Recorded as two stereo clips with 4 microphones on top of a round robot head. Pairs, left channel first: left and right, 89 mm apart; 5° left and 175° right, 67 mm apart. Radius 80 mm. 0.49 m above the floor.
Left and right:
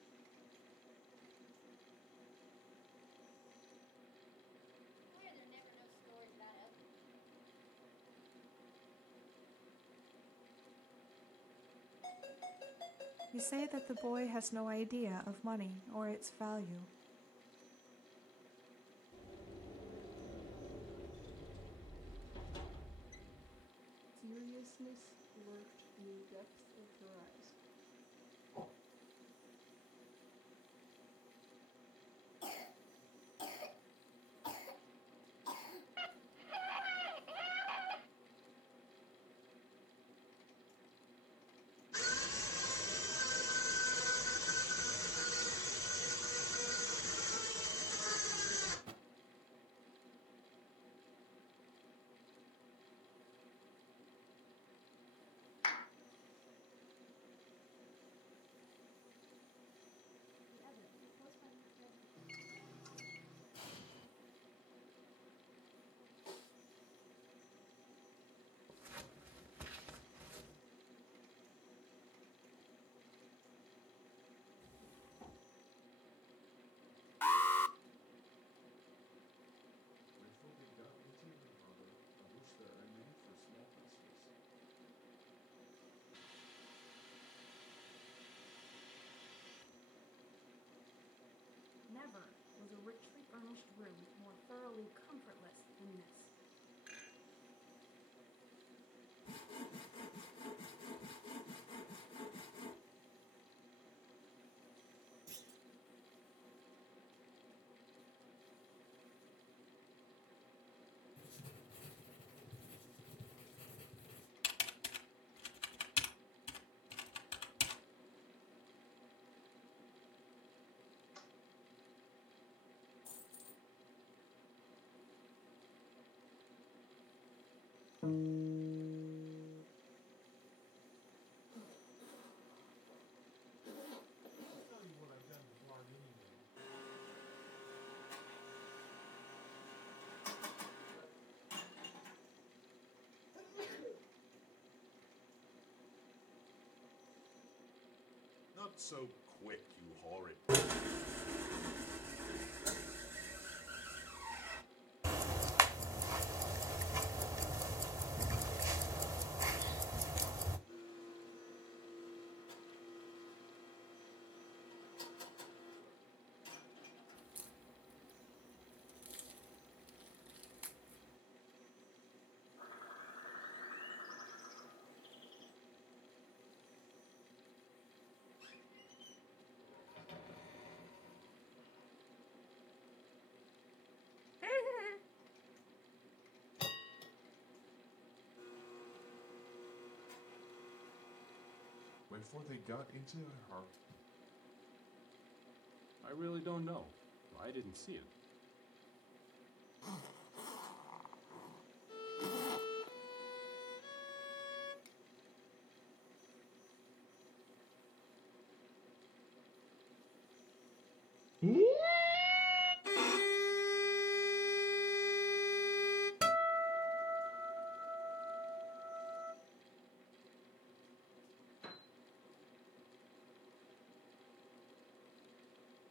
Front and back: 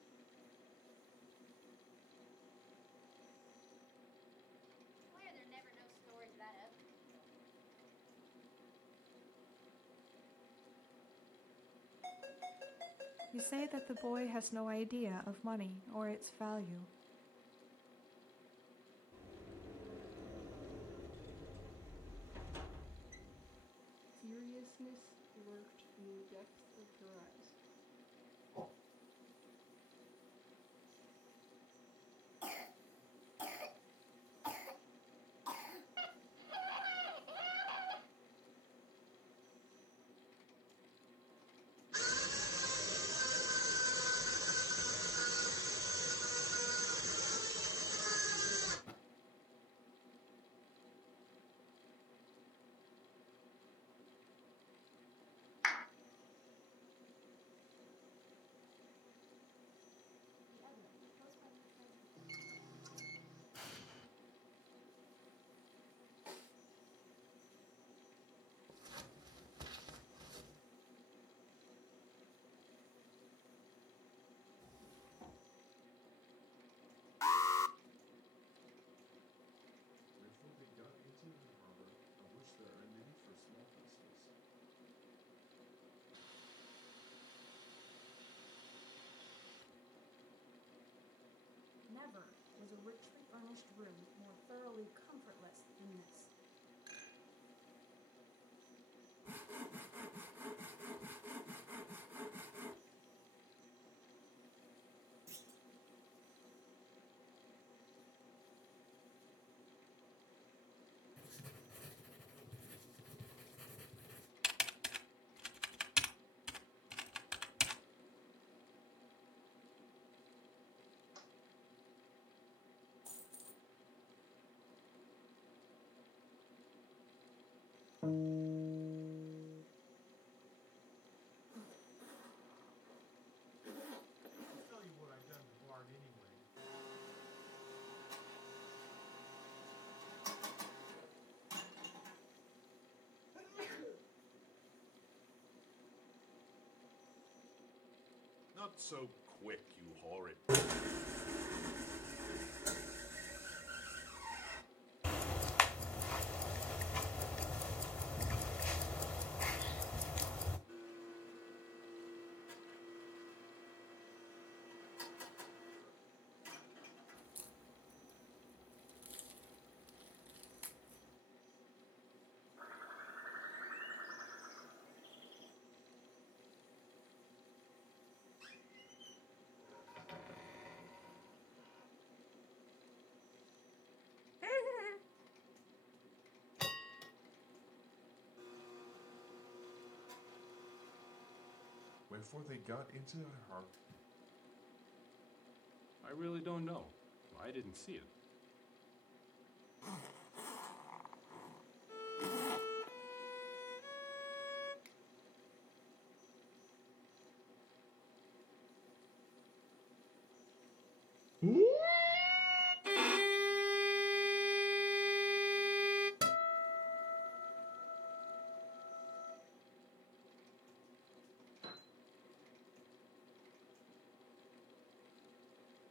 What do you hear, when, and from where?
5.1 s a woman speaking: 100° left, 5 m; by 7.3 s 115° left, 4 m
12.0 s a ringtone: 135° left, 7.5 m
13.3 s a woman speaking: 130° right, 0.8 m
19.1 s a sliding door: 130° left, 9.5 m
24.2 s a woman speaking: 110° right, 1.4 m
28.5 s a whoosh: 160° left, 5 m
32.4 s a cough: 120° left, 5 m
36.0 s a scream: 165° right, 2.5 m
41.9 s a scream: 145° left, 7.5 m
48.9 s a thud: 70° right, 1.0 m
55.6 s a clap: 100° left, 3 m
60.5 s a woman speaking: 150° left, 5.5 m
62.2 s a microwave: 170° left, 1.0 m
63.5 s an explosion: 100° left, 6.5 m
66.3 s a snare drum: 120° left, 4.5 m
68.7 s scissors: 160° right, 1.7 m
74.6 s a drawer: 160° left, 6.5 m
77.2 s an alarm: 30° left, 0.8 m
80.2 s a man speaking: 145° left, 6.5 m
86.1 s a hiss: straight behind, 6 m
91.9 s a woman speaking: 160° left, 2.5 m
96.9 s a rattle: 170° right, 6 m
99.2 s sawing: 125° left, 1.5 m
105.3 s a clunk: 135° right, 0.9 m
111.2 s writing: 100° left, 7 m
114.4 s typing on a keyboard: 105° left, 1.6 m
121.2 s a toilet flushing: 175° left, 2.5 m
123.0 s a dropped coin: 105° left, 3.5 m
128.0 s a guitar: 135° left, 6.5 m
131.5 s a zipper: 120° left, 8.5 m
134.5 s a man speaking: 110° left, 8.5 m
136.6 s a blender: 155° left, 4.5 m
143.3 s a sneeze: 130° left, 6.5 m
148.5 s a man speaking: 130° left, 2 m
150.5 s a drill: 145° right, 1.2 m
155.0 s ticking: 60° right, 1.4 m
160.7 s a blender: 120° left, 8.5 m
167.2 s a crack: 145° right, 1.1 m
172.6 s a bird: 125° left, 9 m
178.4 s a squeak: 105° left, 6.5 m
184.4 s laughter: 25° left, 0.9 m
186.6 s a bell: 90° left, 3 m
188.4 s a blender: 150° left, 4.5 m
192.1 s a man speaking: 140° left, 2.5 m
193.7 s a splash: 120° left, 8 m
196.0 s a man speaking: 95° right, 0.9 m
199.8 s a zipper: 55° left, 1.4 m
201.9 s a violin: 60° left, 0.7 m
204.8 s a finger snap: 115° left, 2.0 m
211.4 s a scream: 150° right, 1.7 m
212.8 s a violin: 125° left, 0.9 m
216.2 s a guitar: 170° right, 2.5 m
221.6 s a piano: 170° left, 3 m